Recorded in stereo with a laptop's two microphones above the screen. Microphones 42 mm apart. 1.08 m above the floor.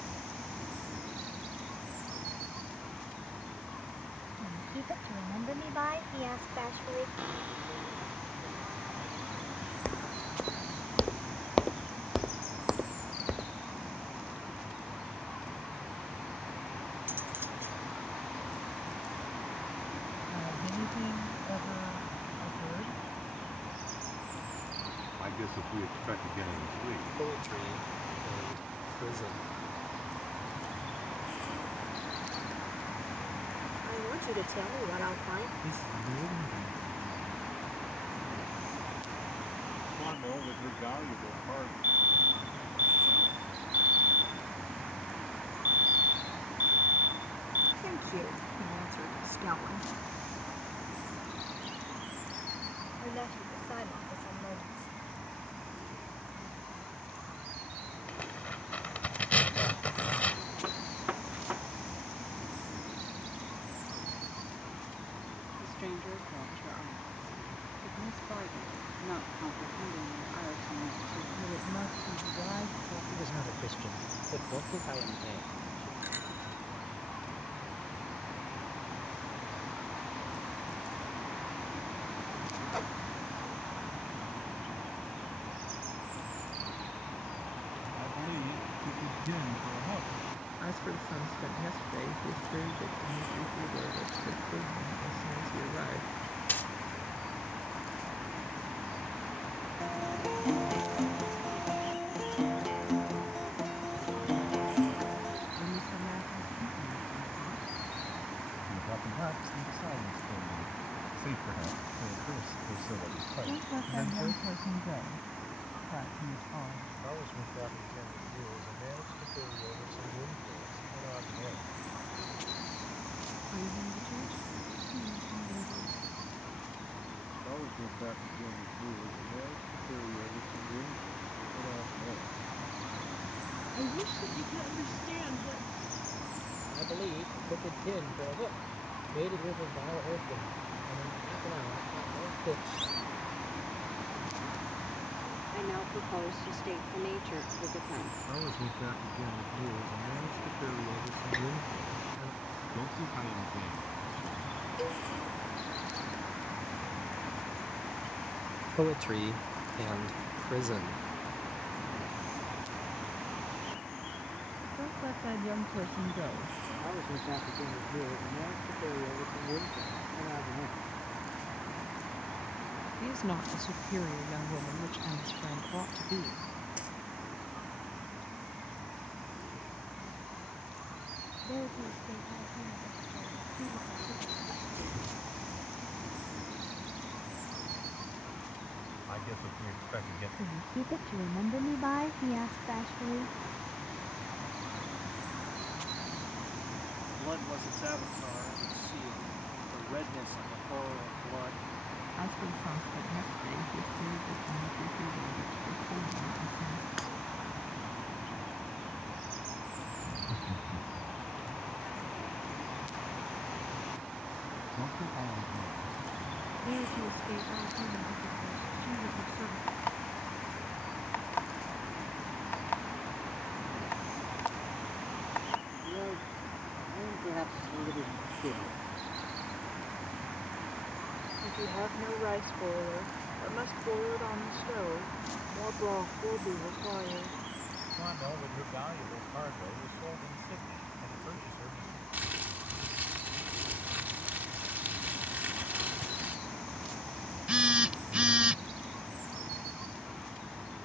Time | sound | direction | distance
4.4 | a woman speaking | 55° right (ahead or behind) | ?
7.2 | a cupboard door | 40° right (ahead or behind) | ?
9.8 | footsteps | 35° left (ahead or behind) | ?
17.1 | cutlery clinking | 65° right (ahead or behind) | ?
20.3 | a woman speaking | 60° left (ahead or behind) | ?
25.2 | a man speaking | 65° right (ahead or behind) | ?
27.2 | a man speaking | 15° left (ahead or behind) | ?
33.9 | a woman speaking | 80° right | ?
35.6 | a man speaking | 75° right (ahead or behind) | ?
40.0 | a man speaking | 70° left (ahead or behind) | ?
41.8 | a fire alarm | 50° right (ahead or behind) | ?
47.8 | a woman speaking | 70° right (ahead or behind) | ?
53.0 | a woman speaking | 25° left (ahead or behind) | ?
58.1 | tearing paper | 40° left (ahead or behind) | ?
60.6 | a gunshot | 35° right (ahead or behind) | ?
65.6 | a woman speaking | 5° left (ahead or behind) | ?
71.3 | a woman speaking | 25° left (ahead or behind) | ?
73.1 | a man speaking | 20° left (ahead or behind) | ?
74.5 | a man speaking | 30° left (ahead or behind) | ?
76.0 | a bicycle bell | 60° right (ahead or behind) | ?
82.7 | a whoosh | 5° left (ahead or behind) | ?
88.0 | a man speaking | 85° right | ?
90.6 | a woman speaking | 10° left (ahead or behind) | ?
96.5 | a dropped coin | 55° left (ahead or behind) | ?
99.8 | a guitar | 10° right (ahead or behind) | ?
105.6 | a woman speaking | 85° right | ?
108.7 | a man speaking | 30° right (ahead or behind) | ?
113.5 | a woman speaking | 10° left (ahead or behind) | ?
117.0 | a man speaking | 35° right (ahead or behind) | ?
123.5 | a woman speaking | 30° right (ahead or behind) | ?
127.5 | a man speaking | 65° left (ahead or behind) | ?
133.8 | a woman speaking | centre (ahead or behind) | ?
136.7 | a man speaking | 5° left (ahead or behind) | ?
142.7 | a siren | 15° right (ahead or behind) | ?
145.5 | a woman speaking | centre (ahead or behind) | ?
148.3 | a man speaking | 70° right (ahead or behind) | ?
151.3 | a squeak | 20° left (ahead or behind) | ?
152.8 | a man speaking | 15° left (ahead or behind) | ?
154.8 | a cowbell | 10° right (ahead or behind) | ?
158.8 | a man speaking | 20° right (ahead or behind) | ?
164.8 | a woman speaking | 55° right (ahead or behind) | ?
166.8 | a man speaking | 45° right (ahead or behind) | ?
173.0 | a woman speaking | 25° left (ahead or behind) | ?
176.8 | a dropped coin | 30° right (ahead or behind) | ?
181.4 | a woman speaking | 75° left (ahead or behind) | ?
184.5 | a sneeze | 70° right (ahead or behind) | ?
189.1 | a man speaking | 60° left (ahead or behind) | ?
190.4 | a woman speaking | 5° right (ahead or behind) | ?
197.2 | a man speaking | 50° right (ahead or behind) | ?
202.2 | a woman speaking | 40° right (ahead or behind) | ?
207.0 | breaking glass | 5° right (ahead or behind) | ?
210.0 | laughter | 40° left (ahead or behind) | ?
214.8 | a man speaking | 55° right (ahead or behind) | ?
216.6 | a woman speaking | 55° right (ahead or behind) | ?
219.7 | an alarm clock | 60° left (ahead or behind) | ?
225.8 | a man speaking | 35° right (ahead or behind) | ?
231.4 | a woman speaking | 40° right (ahead or behind) | ?
237.9 | a man speaking | 75° right (ahead or behind) | ?
242.1 | crumpling | 50° right (ahead or behind) | ?
247.5 | a phone buzzing | 25° right (ahead or behind) | ?